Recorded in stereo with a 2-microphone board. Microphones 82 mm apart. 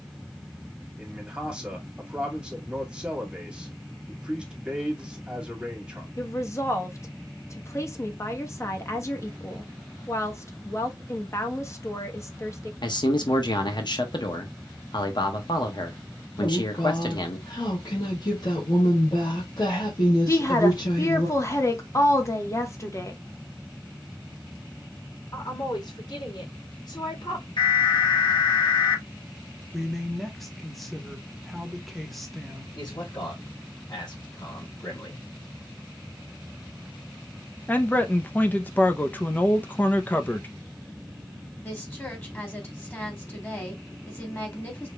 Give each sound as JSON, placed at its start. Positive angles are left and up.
{"t": 1.0, "sound": "a man speaking", "side_deg": -10, "distance_m": 1.8}
{"t": 6.2, "sound": "a woman speaking", "side_deg": 35, "distance_m": 0.9}
{"t": 12.8, "sound": "a man speaking", "side_deg": 55, "distance_m": 1.1}
{"t": 16.4, "sound": "a woman speaking", "side_deg": 55, "distance_m": 1.9}
{"t": 20.3, "sound": "a woman speaking", "side_deg": 35, "distance_m": 1.0}
{"t": 25.3, "sound": "a woman speaking", "side_deg": 55, "distance_m": 2.5}
{"t": 27.6, "sound": "an alarm", "side_deg": 65, "distance_m": 2.0}
{"t": 29.7, "sound": "a man speaking", "side_deg": 0, "distance_m": 1.0}
{"t": 32.8, "sound": "a man speaking", "side_deg": 50, "distance_m": 2.5}
{"t": 37.7, "sound": "a man speaking", "side_deg": 20, "distance_m": 0.5}
{"t": 41.6, "sound": "a woman speaking", "side_deg": 25, "distance_m": 2.0}